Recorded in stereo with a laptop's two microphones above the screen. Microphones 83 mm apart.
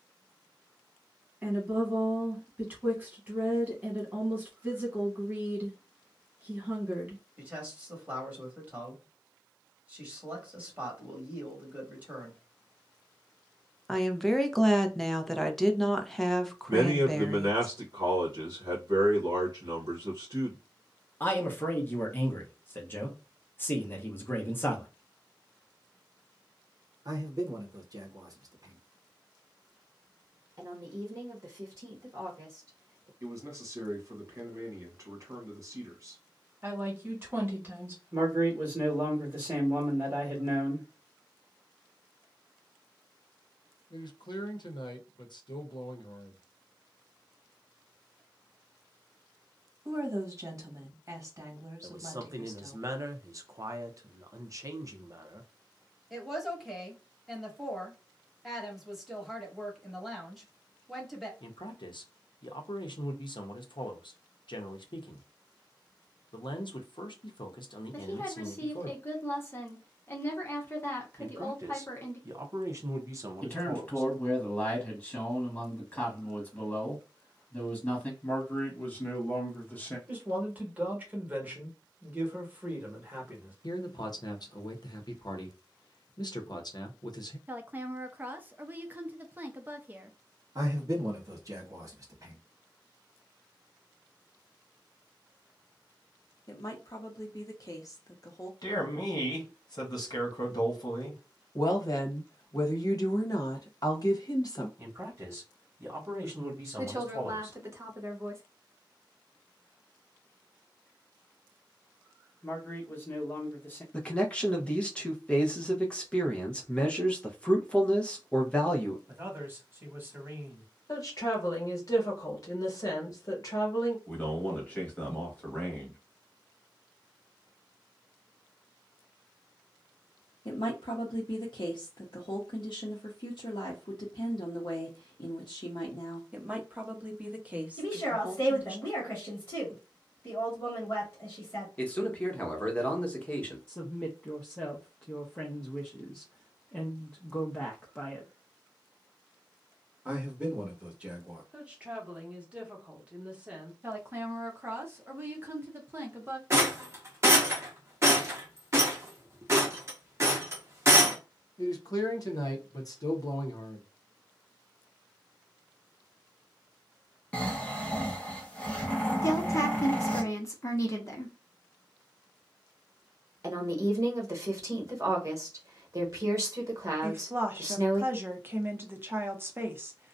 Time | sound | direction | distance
1.4 | a woman speaking | 20° right (ahead or behind) | 1.2 m
7.4 | a man speaking | 20° right (ahead or behind) | 1.4 m
13.9 | a woman speaking | 5° left (ahead or behind) | 0.6 m
16.7 | a man speaking | 45° right (ahead or behind) | 0.9 m
21.2 | a man speaking | 25° left (ahead or behind) | 0.7 m
27.1 | a man speaking | 45° right (ahead or behind) | 0.8 m
30.6 | a woman speaking | 50° right (ahead or behind) | 0.9 m
33.2 | a man speaking | 40° right (ahead or behind) | 1.5 m
36.6 | a woman speaking | 25° right (ahead or behind) | 1.1 m
38.1 | a man speaking | 25° right (ahead or behind) | 1.2 m
43.9 | a man speaking | 65° left (ahead or behind) | 0.7 m
49.9 | a woman speaking | 40° right (ahead or behind) | 1.4 m
51.8 | a man speaking | 40° right (ahead or behind) | 0.6 m
56.1 | a woman speaking | centre (ahead or behind) | 1.3 m
61.4 | a man speaking | 70° left (ahead or behind) | 0.6 m
67.9 | a woman speaking | 30° left (ahead or behind) | 0.9 m
71.2 | a man speaking | 40° right (ahead or behind) | 0.6 m
73.4 | a man speaking | 20° left (ahead or behind) | 1.6 m
78.2 | a man speaking | 20° left (ahead or behind) | 0.7 m
80.1 | a man speaking | 20° right (ahead or behind) | 1.1 m
83.6 | a man speaking | 55° left (ahead or behind) | 0.7 m
87.5 | a woman speaking | 25° right (ahead or behind) | 0.7 m
90.5 | a man speaking | 45° right (ahead or behind) | 1.1 m
96.5 | a woman speaking | 45° left (ahead or behind) | 0.7 m
98.6 | a man speaking | 55° left (ahead or behind) | 1.2 m
101.5 | a woman speaking | 50° left (ahead or behind) | 0.9 m
104.8 | a man speaking | 30° right (ahead or behind) | 1.1 m
106.8 | a woman speaking | 35° right (ahead or behind) | 1.0 m
112.4 | a man speaking | 25° left (ahead or behind) | 0.9 m
113.9 | a man speaking | 15° left (ahead or behind) | 0.8 m
119.1 | a man speaking | 25° right (ahead or behind) | 1.4 m
120.9 | a woman speaking | 45° left (ahead or behind) | 1.1 m
124.1 | a man speaking | 20° left (ahead or behind) | 1.0 m
130.4 | a woman speaking | 65° left (ahead or behind) | 0.6 m
136.3 | a woman speaking | 20° right (ahead or behind) | 0.9 m
137.8 | a woman speaking | 30° left (ahead or behind) | 1.0 m
141.8 | a man speaking | 15° left (ahead or behind) | 1.0 m
143.7 | a woman speaking | 15° left (ahead or behind) | 0.6 m
150.1 | a man speaking | 15° right (ahead or behind) | 1.2 m
151.5 | a woman speaking | 15° right (ahead or behind) | 0.8 m
153.8 | a woman speaking | 30° right (ahead or behind) | 0.7 m
156.5 | a rattle | 35° right (ahead or behind) | 0.7 m
161.6 | a man speaking | 50° left (ahead or behind) | 0.7 m
167.3 | snoring | 15° left (ahead or behind) | 0.5 m
169.2 | a woman speaking | 40° left (ahead or behind) | 0.6 m
173.4 | a woman speaking | 40° right (ahead or behind) | 1.2 m
177.0 | a woman speaking | 25° right (ahead or behind) | 0.6 m